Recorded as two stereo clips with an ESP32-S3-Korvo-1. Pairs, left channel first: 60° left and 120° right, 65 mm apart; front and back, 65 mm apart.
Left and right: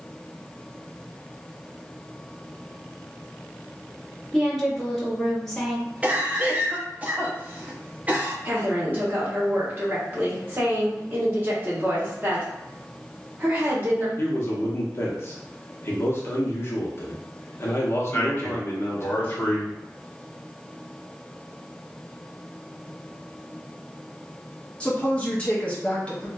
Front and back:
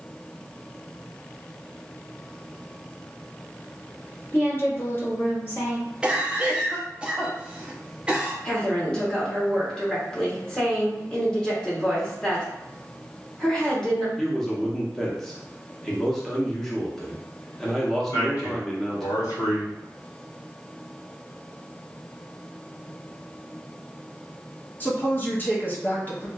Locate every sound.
4.3 s a woman speaking: 20° right, 1.4 m
6.0 s a cough: 135° right, 0.6 m
8.4 s a woman speaking: 70° right, 1.1 m
14.2 s a man speaking: 85° left, 0.8 m
18.1 s a man speaking: 5° left, 1.2 m
24.8 s a woman speaking: 15° left, 0.8 m